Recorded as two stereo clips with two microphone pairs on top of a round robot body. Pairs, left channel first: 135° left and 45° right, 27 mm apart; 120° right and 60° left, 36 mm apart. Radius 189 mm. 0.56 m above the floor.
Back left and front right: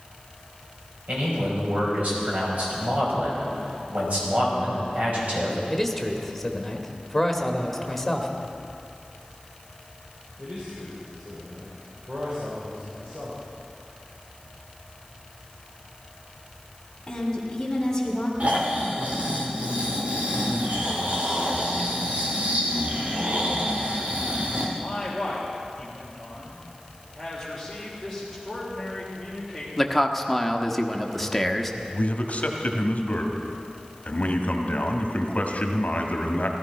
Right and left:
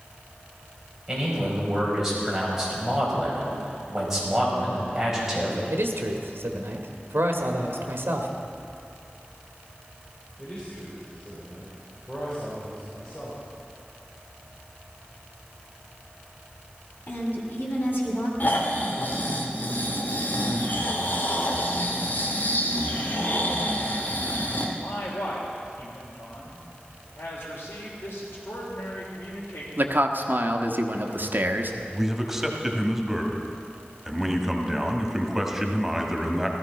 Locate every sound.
1.1 s a man speaking: 20° right, 5 m
5.7 s a man speaking: 45° left, 1.7 m
10.4 s a man speaking: 55° right, 4 m
17.1 s a woman speaking: 155° right, 3 m
18.4 s snoring: 85° right, 2 m
24.8 s a man speaking: 130° right, 3 m
29.8 s a man speaking: 50° left, 1.4 m
31.9 s a man speaking: 135° left, 1.9 m